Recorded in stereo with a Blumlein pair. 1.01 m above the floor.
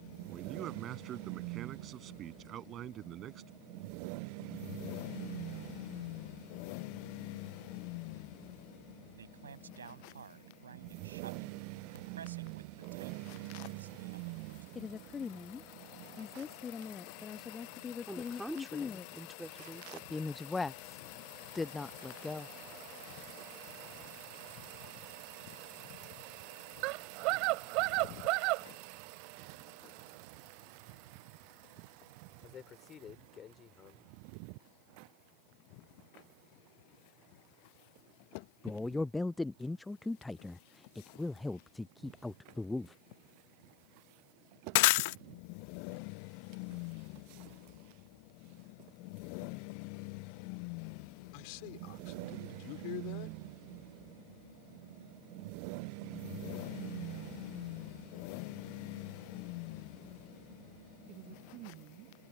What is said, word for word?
When you have mastered the mechanics of speech outlined in the next They clamped down hard, grinding shut, pressing with great It is a pretty name, and so sweet on the lips that I should like to be repeating it continually. The image of Wax did not let go. As they proceeded, Genji hummed. Draw your belt an inch or two tighter. It will help to keep out the wolf. I say, Oxenden, did you hear that?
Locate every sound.
0.3 s a man speaking: 30° right
9.2 s a man speaking: 70° right
14.8 s a woman speaking: 20° left
18.1 s a woman speaking: straight ahead
20.1 s a woman speaking: 10° left
26.8 s a scream: 40° right
32.4 s a man speaking: 25° left
38.6 s a man speaking: 10° left
44.8 s breaking glass: 50° left
51.3 s a man speaking: 45° left
61.1 s a woman speaking: 40° right